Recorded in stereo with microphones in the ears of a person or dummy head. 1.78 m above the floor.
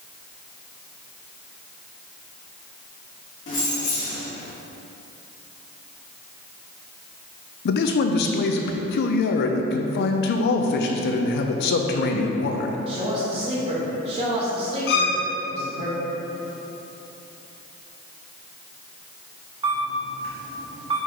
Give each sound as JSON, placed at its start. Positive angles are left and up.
{"t": 3.5, "sound": "keys jangling", "side_deg": 50, "distance_m": 1.3}
{"t": 7.7, "sound": "a man speaking", "side_deg": 60, "distance_m": 0.6}
{"t": 12.9, "sound": "a man speaking", "side_deg": -35, "distance_m": 1.8}
{"t": 14.9, "sound": "a violin", "side_deg": 70, "distance_m": 0.9}
{"t": 19.6, "sound": "a camera shutter", "side_deg": -30, "distance_m": 1.2}